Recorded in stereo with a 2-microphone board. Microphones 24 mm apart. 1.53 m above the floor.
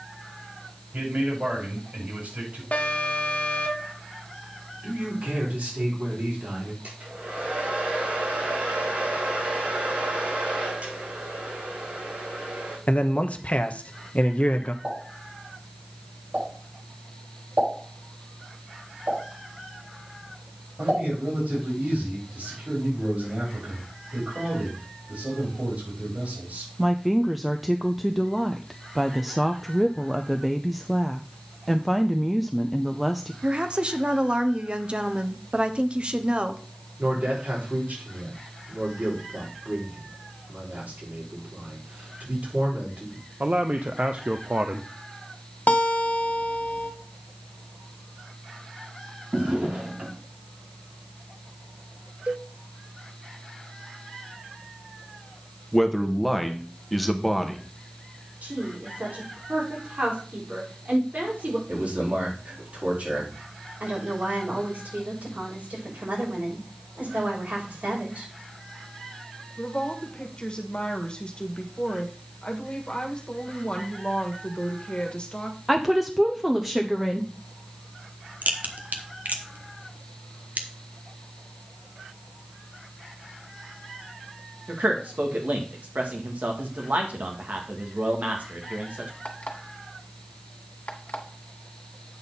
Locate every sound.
0.9 s a man speaking: 70° right (ahead or behind), 5.5 m
2.7 s an alarm: 60° left (ahead or behind), 1.3 m
4.8 s a man speaking: 80° right, 3 m
6.8 s a hair dryer: 70° right (ahead or behind), 4.5 m
12.9 s a man speaking: 50° left (ahead or behind), 0.9 m
14.8 s a pop: 80° right, 6.5 m
20.8 s a man speaking: 65° right (ahead or behind), 4.5 m
26.8 s a woman speaking: 5° right (ahead or behind), 0.5 m
33.4 s a woman speaking: 40° right (ahead or behind), 0.9 m
37.0 s a man speaking: 85° right, 3.5 m
43.4 s a man speaking: 65° right (ahead or behind), 0.5 m
45.7 s a guitar: 75° left (ahead or behind), 1.5 m
49.3 s a drawer: 55° right (ahead or behind), 2.5 m
52.3 s a cowbell: 45° right (ahead or behind), 0.6 m
55.7 s a man speaking: centre (ahead or behind), 1.2 m
58.4 s a woman speaking: 80° right, 4.5 m
61.7 s a man speaking: 75° right (ahead or behind), 4 m
63.8 s a woman speaking: 85° right, 6 m
69.6 s a woman speaking: 40° left (ahead or behind), 1.6 m
75.7 s a woman speaking: 10° right (ahead or behind), 0.7 m
78.4 s a crack: 85° right, 1.1 m
84.7 s a man speaking: 75° right (ahead or behind), 1.5 m
89.2 s an alarm clock: 60° left (ahead or behind), 1.8 m